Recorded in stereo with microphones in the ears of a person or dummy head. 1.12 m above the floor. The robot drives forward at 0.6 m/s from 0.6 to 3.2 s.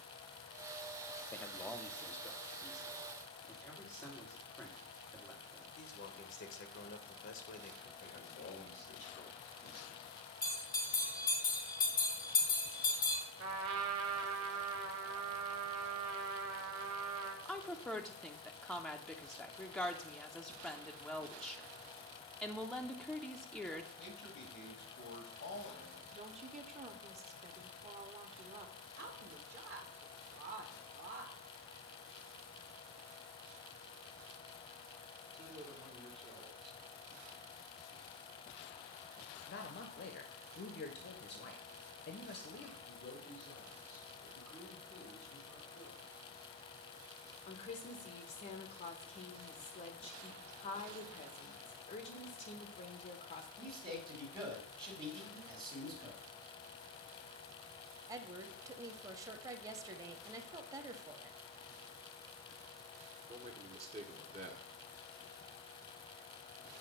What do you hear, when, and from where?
1.3 s a man speaking: 5° left (ahead or behind), 0.6 m; by 5.7 s centre (ahead or behind), 1.7 m
5.8 s a man speaking: 50° left (ahead or behind), 1.1 m
8.0 s a man speaking: 45° left (ahead or behind), 3.5 m
10.4 s a bell: 20° left (ahead or behind), 1.1 m
13.4 s a trumpet: 65° right (ahead or behind), 1.1 m
17.4 s a woman speaking: 5° right (ahead or behind), 0.5 m
24.0 s a man speaking: 60° left (ahead or behind), 1.8 m
26.1 s a woman speaking: 40° right (ahead or behind), 0.7 m
29.0 s a woman speaking: 50° right (ahead or behind), 1.1 m
35.3 s a man speaking: 40° right (ahead or behind), 1.3 m
39.5 s a man speaking: 40° left (ahead or behind), 0.7 m
42.9 s a man speaking: 55° left (ahead or behind), 3.5 m
47.5 s a woman speaking: 30° left (ahead or behind), 1.1 m
53.6 s a man speaking: 25° right (ahead or behind), 2.5 m
58.1 s a woman speaking: 20° right (ahead or behind), 0.6 m
63.3 s a man speaking: 40° right (ahead or behind), 0.9 m